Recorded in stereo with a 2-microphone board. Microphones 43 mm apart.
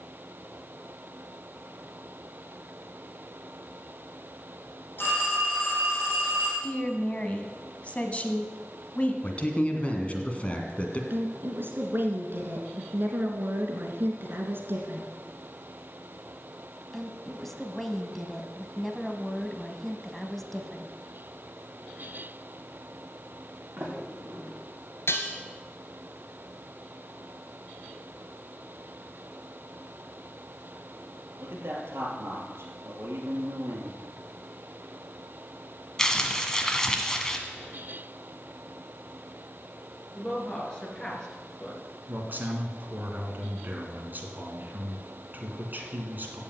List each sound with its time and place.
5.0 s a phone ringing: 50° left (ahead or behind), 5 m
6.6 s a woman speaking: 30° left (ahead or behind), 1.3 m
9.2 s a man speaking: 30° left (ahead or behind), 1.9 m
11.1 s a woman speaking: 55° right (ahead or behind), 2.5 m
16.9 s a woman speaking: 5° left (ahead or behind), 1.2 m
23.8 s a sliding door: 45° right (ahead or behind), 6.5 m
25.1 s dishes clattering: 70° left (ahead or behind), 2.0 m
31.4 s a man speaking: 65° right (ahead or behind), 3.5 m
36.0 s crumpling: 15° left (ahead or behind), 1.4 m
40.1 s a woman speaking: 15° left (ahead or behind), 3.5 m
42.1 s a man speaking: 45° right (ahead or behind), 2.5 m